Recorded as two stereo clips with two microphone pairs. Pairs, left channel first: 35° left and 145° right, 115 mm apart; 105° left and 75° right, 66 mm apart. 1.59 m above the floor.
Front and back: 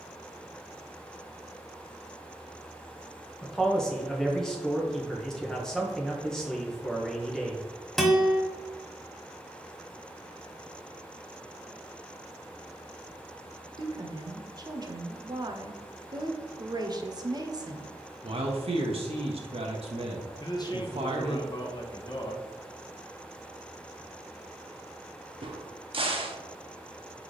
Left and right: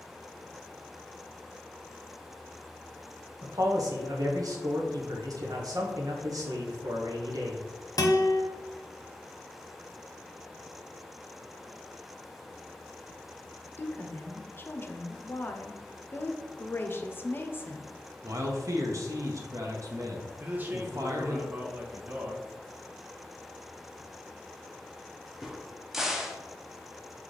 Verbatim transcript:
The policy of every storekeeper is to have something up his sleeve for a rainy day. Even children, why? Good gracious Mason. Wild fear seized Braddock's men. It is she fired him about like a dog.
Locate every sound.
3.4 s a man speaking: 50° right, 1.1 m
8.0 s a guitar: 120° left, 0.7 m
13.8 s a woman speaking: 155° left, 0.6 m
18.2 s a man speaking: 115° right, 0.7 m
20.4 s a man speaking: 15° right, 0.6 m
25.4 s a crack: 165° right, 0.6 m